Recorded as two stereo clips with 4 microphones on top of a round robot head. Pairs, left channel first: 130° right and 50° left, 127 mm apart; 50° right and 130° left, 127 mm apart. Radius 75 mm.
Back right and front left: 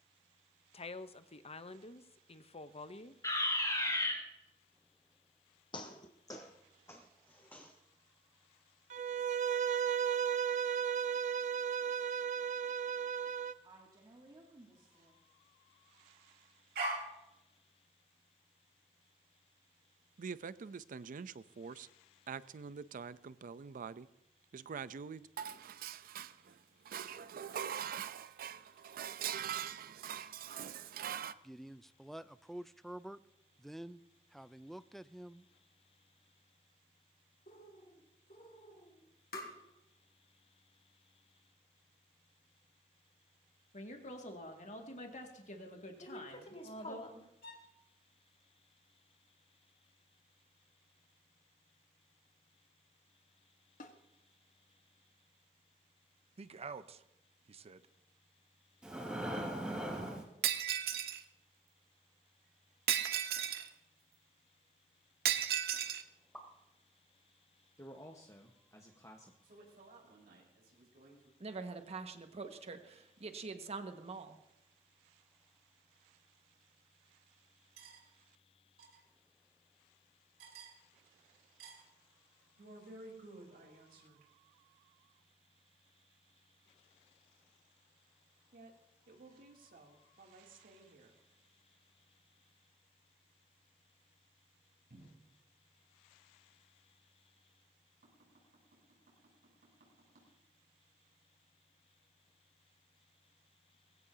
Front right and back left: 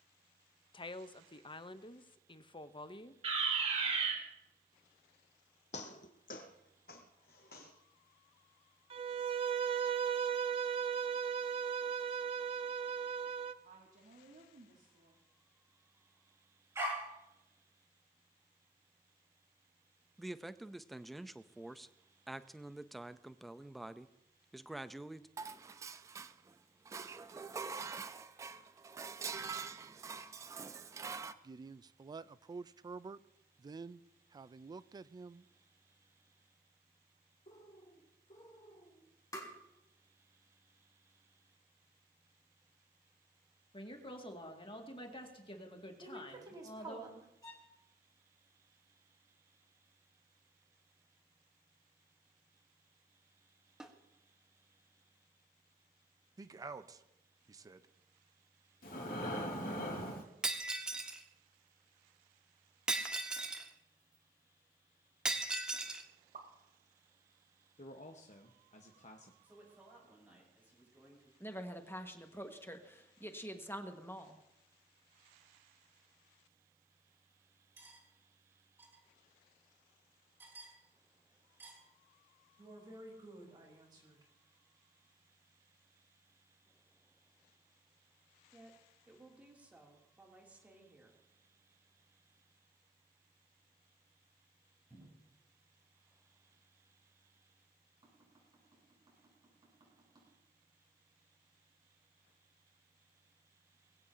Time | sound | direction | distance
0.7 | a woman speaking | 95° right | 0.8 m
3.2 | a fire alarm | 170° left | 4 m
5.7 | footsteps | 80° right | 1.4 m
8.9 | a violin | 80° left | 0.5 m
13.6 | a woman speaking | 110° left | 2.5 m
16.8 | a dog barking | 55° left | 6 m
20.2 | a man speaking | 35° left | 0.6 m
25.4 | dishes clattering | 60° left | 0.6 m
31.4 | a man speaking | 145° left | 0.5 m
37.5 | a bird | 95° right | 6 m
39.3 | tapping | 115° right | 2.5 m
43.7 | a woman speaking | 100° right | 2 m
46.0 | a woman speaking | 170° right | 4.5 m
47.4 | a violin | 115° right | 3 m
53.8 | a snare drum | 145° right | 1.6 m
56.4 | a man speaking | 70° left | 0.8 m
58.8 | breathing | 30° right | 4 m
60.4 | breaking glass | 45° left | 1.0 m
66.3 | a pop | 150° left | 3 m
67.8 | a man speaking | 65° right | 1.2 m
69.4 | a man speaking | 50° left | 7.5 m
71.4 | a woman speaking | 20° left | 1.5 m
77.8 | cutlery clinking | 55° left | 4.5 m
82.6 | a woman speaking | 65° left | 4 m
88.5 | a woman speaking | 50° left | 3 m
94.9 | a cupboard door | 50° left | 8.5 m
98.0 | tapping | 70° left | 8 m